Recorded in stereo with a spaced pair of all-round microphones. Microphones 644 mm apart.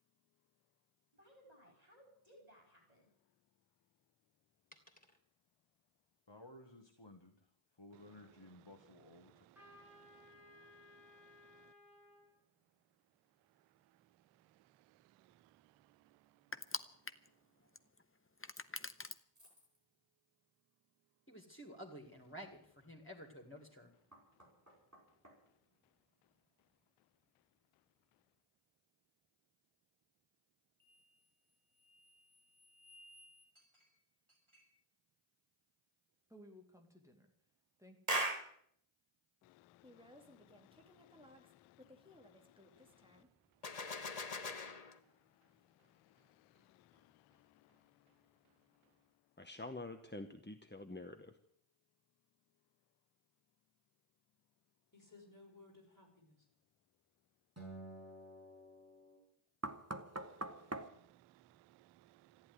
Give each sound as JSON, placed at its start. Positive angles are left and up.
{"t": 1.1, "sound": "a woman speaking", "side_deg": -85, "distance_m": 5.0}
{"t": 4.7, "sound": "a dropped coin", "side_deg": 15, "distance_m": 2.5}
{"t": 6.3, "sound": "a man speaking", "side_deg": 40, "distance_m": 1.5}
{"t": 9.6, "sound": "a trumpet", "side_deg": -5, "distance_m": 9.5}
{"t": 16.5, "sound": "crushing", "side_deg": 20, "distance_m": 0.7}
{"t": 19.4, "sound": "a dropped coin", "side_deg": -75, "distance_m": 6.0}
{"t": 21.3, "sound": "a man speaking", "side_deg": 20, "distance_m": 2.0}
{"t": 24.1, "sound": "knocking", "side_deg": -25, "distance_m": 4.5}
{"t": 30.8, "sound": "an explosion", "side_deg": 5, "distance_m": 2.5}
{"t": 33.5, "sound": "a clink", "side_deg": -45, "distance_m": 8.5}
{"t": 36.3, "sound": "a woman speaking", "side_deg": -5, "distance_m": 2.5}
{"t": 38.1, "sound": "a clap", "side_deg": -70, "distance_m": 1.8}
{"t": 39.8, "sound": "a woman speaking", "side_deg": -10, "distance_m": 2.5}
{"t": 43.6, "sound": "a gunshot", "side_deg": 70, "distance_m": 1.1}
{"t": 49.4, "sound": "a man speaking", "side_deg": 15, "distance_m": 0.8}
{"t": 54.9, "sound": "a woman speaking", "side_deg": 30, "distance_m": 5.0}
{"t": 57.6, "sound": "a guitar", "side_deg": -25, "distance_m": 6.0}
{"t": 59.6, "sound": "knocking", "side_deg": -25, "distance_m": 0.9}